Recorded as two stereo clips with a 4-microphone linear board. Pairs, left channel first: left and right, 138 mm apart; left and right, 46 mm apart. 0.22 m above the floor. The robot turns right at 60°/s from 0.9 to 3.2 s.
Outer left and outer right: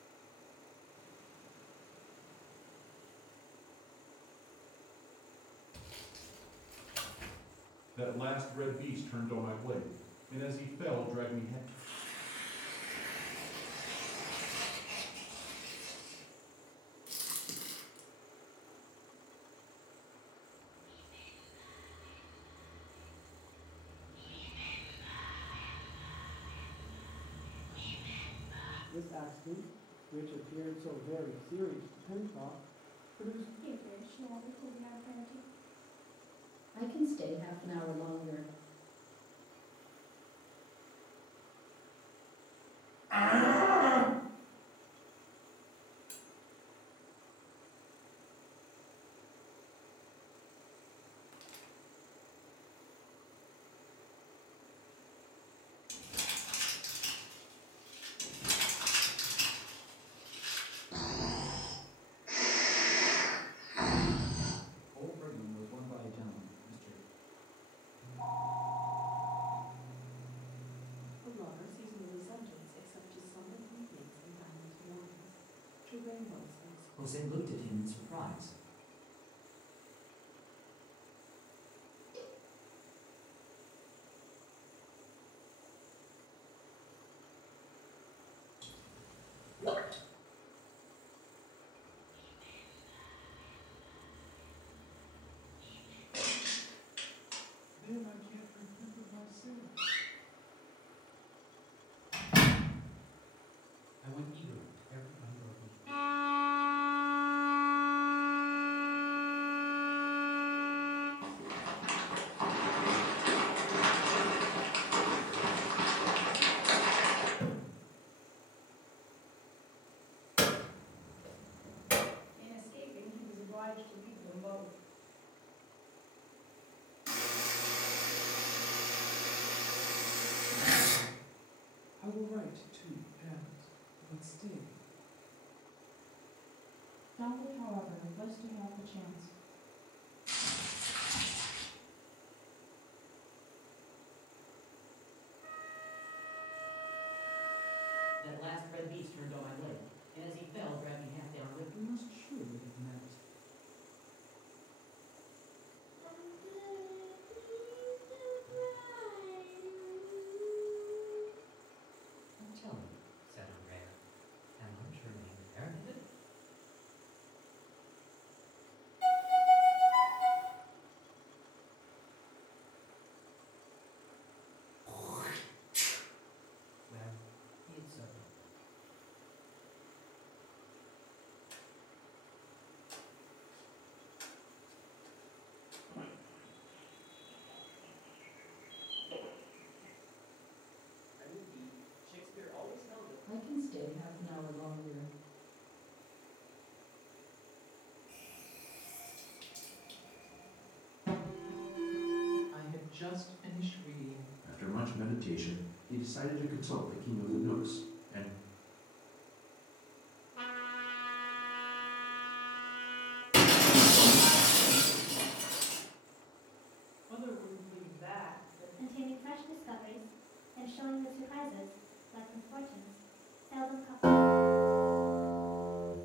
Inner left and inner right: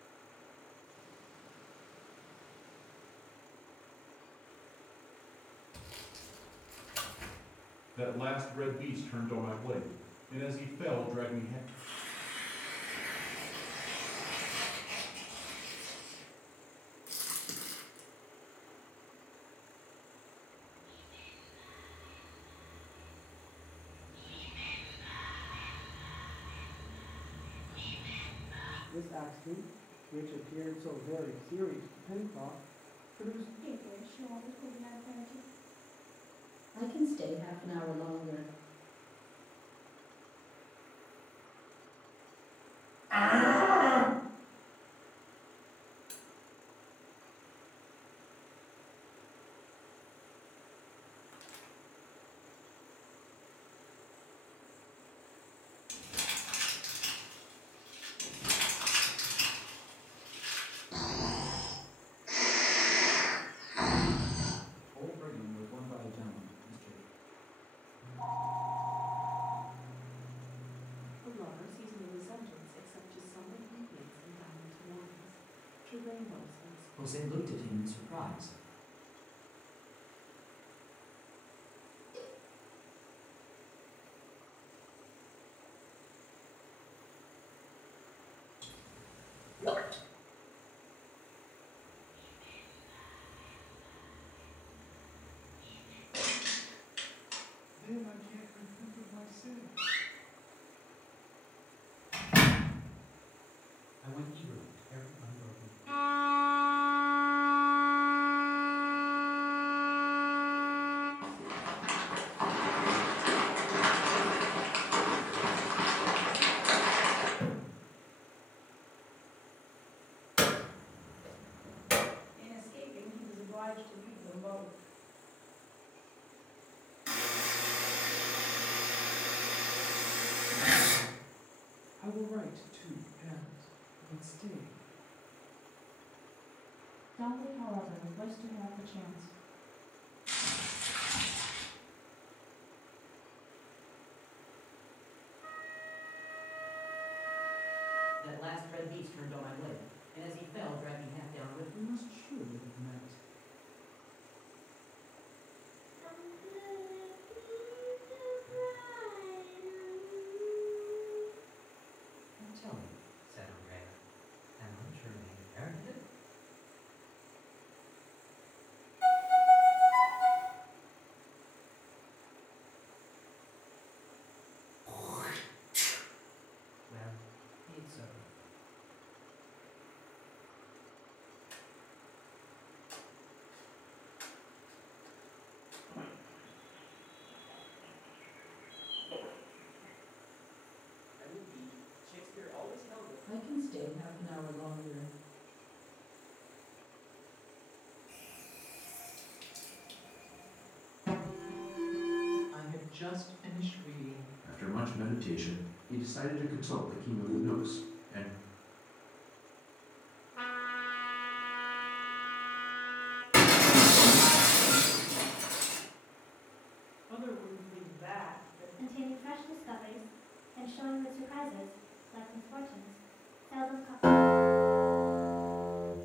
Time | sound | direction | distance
5.7 | sawing | 5° left (ahead or behind) | 0.6 m
8.0 | a man speaking | 10° right (ahead or behind) | 1.5 m
11.7 | tearing paper | 20° right (ahead or behind) | 1.5 m
17.1 | a crack | 75° left (ahead or behind) | 0.7 m
20.5 | whispering | 5° right (ahead or behind) | 1.4 m
23.9 | whispering | 20° right (ahead or behind) | 1.1 m
28.9 | a man speaking | 35° left (ahead or behind) | 1.1 m
33.6 | a woman speaking | centre (ahead or behind) | 1.3 m
36.7 | a woman speaking | 10° left (ahead or behind) | 1.5 m
43.1 | a shout | 15° left (ahead or behind) | 1.3 m
46.1 | cutlery clinking | 15° left (ahead or behind) | 0.6 m
51.3 | a pop | 65° left (ahead or behind) | 0.6 m
55.9 | crumpling | 20° right (ahead or behind) | 1.0 m
58.2 | crumpling | 20° left (ahead or behind) | 1.5 m
60.9 | snoring | 10° left (ahead or behind) | 0.7 m
64.9 | a man speaking | 5° left (ahead or behind) | 1.1 m
68.0 | a phone ringing | 45° left (ahead or behind) | 1.4 m
71.2 | a woman speaking | 5° right (ahead or behind) | 1.2 m
77.0 | a man speaking | 20° right (ahead or behind) | 1.0 m
82.1 | a cowbell | 20° left (ahead or behind) | 1.6 m
88.6 | a pop | 40° left (ahead or behind) | 1.8 m
91.7 | whispering | 40° left (ahead or behind) | 1.7 m
96.1 | crushing | 10° left (ahead or behind) | 1.4 m
97.7 | a man speaking | 20° left (ahead or behind) | 1.3 m
99.8 | a door slam | 35° left (ahead or behind) | 1.0 m
104.0 | a man speaking | 40° left (ahead or behind) | 1.7 m
105.9 | a violin | 10° left (ahead or behind) | 1.2 m
111.2 | a rattle | 35° right (ahead or behind) | 1.2 m
117.4 | a splash | 25° left (ahead or behind) | 1.2 m
120.4 | hammering | 10° left (ahead or behind) | 1.2 m
122.3 | a woman speaking | 15° right (ahead or behind) | 0.9 m
127.1 | a buzzer | 25° right (ahead or behind) | 0.9 m
132.0 | a woman speaking | 5° right (ahead or behind) | 1.3 m
137.2 | a woman speaking | 20° right (ahead or behind) | 1.3 m
140.3 | crumpling | 25° left (ahead or behind) | 1.0 m
145.4 | a flute | 35° left (ahead or behind) | 1.2 m
148.2 | a man speaking | 45° left (ahead or behind) | 1.6 m
151.7 | a woman speaking | 10° left (ahead or behind) | 1.5 m
156.0 | singing | 40° right (ahead or behind) | 0.6 m
162.4 | a man speaking | 40° left (ahead or behind) | 1.7 m
169.0 | a violin | 55° left (ahead or behind) | 0.7 m
174.9 | throat clearing | 5° right (ahead or behind) | 1.0 m
176.9 | a man speaking | centre (ahead or behind) | 1.4 m
181.5 | breathing | 35° left (ahead or behind) | 0.5 m
185.9 | a squeak | 65° left (ahead or behind) | 1.6 m
191.2 | a man speaking | 5° right (ahead or behind) | 1.1 m
193.3 | a woman speaking | centre (ahead or behind) | 1.4 m
198.1 | a running tap | 10° left (ahead or behind) | 0.9 m
201.1 | an alarm | 15° right (ahead or behind) | 1.9 m
202.5 | a woman speaking | 5° right (ahead or behind) | 1.1 m
204.4 | a man speaking | 25° left (ahead or behind) | 1.1 m
207.3 | a ringtone | 30° left (ahead or behind) | 1.3 m
210.4 | a trumpet | 45° left (ahead or behind) | 0.6 m
213.3 | breaking glass | 60° left (ahead or behind) | 1.3 m
217.1 | a woman speaking | 20° right (ahead or behind) | 1.2 m
218.8 | a woman speaking | 15° left (ahead or behind) | 1.4 m
224.0 | a guitar | 25° left (ahead or behind) | 1.4 m